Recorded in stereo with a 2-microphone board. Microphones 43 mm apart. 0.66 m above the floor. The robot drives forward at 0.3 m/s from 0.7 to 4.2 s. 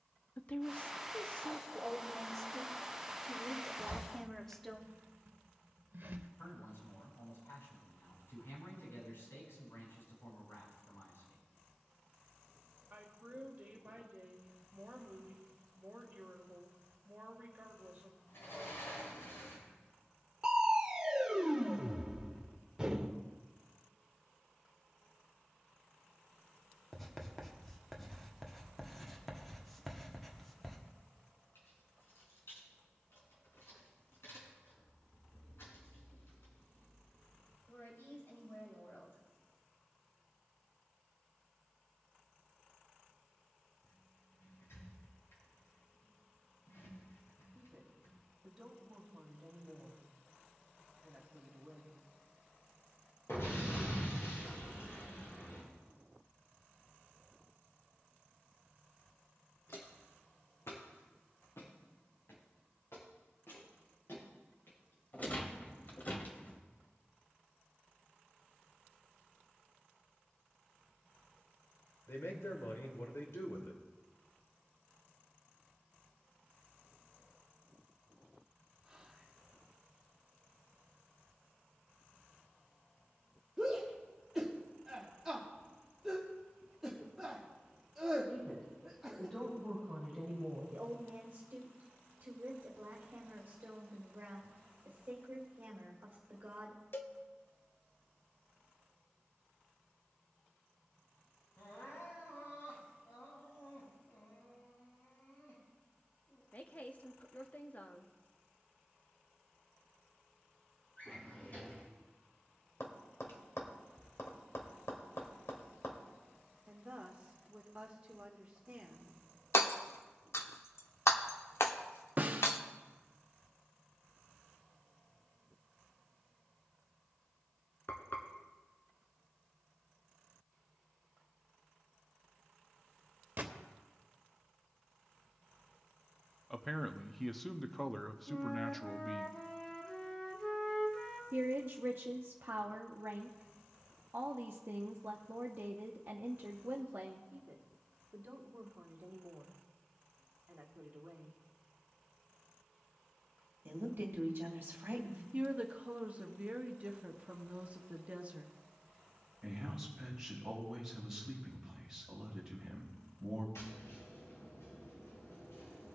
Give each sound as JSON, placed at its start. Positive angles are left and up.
{"t": 0.4, "sound": "a woman speaking", "side_deg": 30, "distance_m": 0.6}
{"t": 1.7, "sound": "a woman speaking", "side_deg": 5, "distance_m": 1.7}
{"t": 3.8, "sound": "a squeak", "side_deg": -60, "distance_m": 0.7}
{"t": 6.4, "sound": "a man speaking", "side_deg": 75, "distance_m": 5.5}
{"t": 12.9, "sound": "a woman speaking", "side_deg": -35, "distance_m": 2.0}
{"t": 18.3, "sound": "a sliding door", "side_deg": 75, "distance_m": 5.0}
{"t": 20.4, "sound": "crushing", "side_deg": -15, "distance_m": 0.9}
{"t": 26.9, "sound": "writing", "side_deg": 5, "distance_m": 1.3}
{"t": 31.6, "sound": "keys jangling", "side_deg": 70, "distance_m": 4.5}
{"t": 37.7, "sound": "a woman speaking", "side_deg": 65, "distance_m": 3.5}
{"t": 43.8, "sound": "a squeak", "side_deg": 85, "distance_m": 4.5}
{"t": 47.5, "sound": "a woman speaking", "side_deg": -10, "distance_m": 3.5}
{"t": 53.3, "sound": "an explosion", "side_deg": 85, "distance_m": 6.0}
{"t": 59.7, "sound": "footsteps", "side_deg": 65, "distance_m": 3.0}
{"t": 65.1, "sound": "a rattle", "side_deg": 40, "distance_m": 1.7}
{"t": 72.1, "sound": "a man speaking", "side_deg": 75, "distance_m": 2.0}
{"t": 78.8, "sound": "whispering", "side_deg": -15, "distance_m": 1.6}
{"t": 83.6, "sound": "a shout", "side_deg": -5, "distance_m": 1.4}
{"t": 88.3, "sound": "a woman speaking", "side_deg": 20, "distance_m": 4.0}
{"t": 90.7, "sound": "a woman speaking", "side_deg": -40, "distance_m": 2.5}
{"t": 96.9, "sound": "a cowbell", "side_deg": 50, "distance_m": 0.8}
{"t": 101.6, "sound": "crying", "side_deg": 75, "distance_m": 5.5}
{"t": 106.5, "sound": "a woman speaking", "side_deg": 35, "distance_m": 0.8}
{"t": 111.0, "sound": "a drawer", "side_deg": 40, "distance_m": 4.0}
{"t": 112.8, "sound": "tapping", "side_deg": 80, "distance_m": 1.5}
{"t": 116.7, "sound": "a woman speaking", "side_deg": -20, "distance_m": 1.9}
{"t": 119.5, "sound": "hammering", "side_deg": 75, "distance_m": 0.8}
{"t": 122.2, "sound": "a snare drum", "side_deg": -40, "distance_m": 0.7}
{"t": 127.9, "sound": "frying", "side_deg": 50, "distance_m": 1.4}
{"t": 133.4, "sound": "a gunshot", "side_deg": -50, "distance_m": 1.0}
{"t": 136.5, "sound": "a man speaking", "side_deg": 5, "distance_m": 0.6}
{"t": 138.3, "sound": "a flute", "side_deg": 15, "distance_m": 1.0}
{"t": 141.3, "sound": "a woman speaking", "side_deg": -45, "distance_m": 0.7}
{"t": 147.3, "sound": "a woman speaking", "side_deg": -50, "distance_m": 1.5}
{"t": 153.7, "sound": "a woman speaking", "side_deg": -50, "distance_m": 1.5}
{"t": 155.3, "sound": "a woman speaking", "side_deg": -35, "distance_m": 1.0}
{"t": 159.4, "sound": "a man speaking", "side_deg": -10, "distance_m": 3.5}
{"t": 163.6, "sound": "tapping", "side_deg": 90, "distance_m": 5.5}